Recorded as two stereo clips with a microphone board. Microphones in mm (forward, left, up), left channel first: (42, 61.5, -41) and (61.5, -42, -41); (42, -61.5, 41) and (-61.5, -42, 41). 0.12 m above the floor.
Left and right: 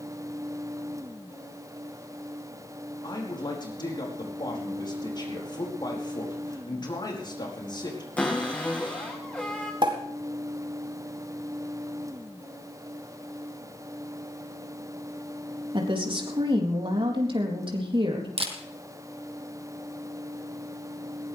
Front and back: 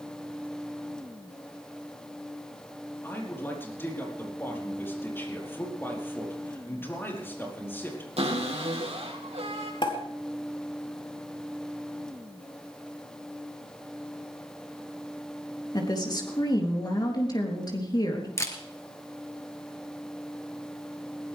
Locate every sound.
3.0 s a man speaking: 60° left, 5 m
8.2 s a cupboard door: 175° left, 4 m
9.8 s a pop: 45° right, 4 m
15.7 s a woman speaking: 55° right, 3.5 m
18.4 s a camera shutter: 70° right, 2 m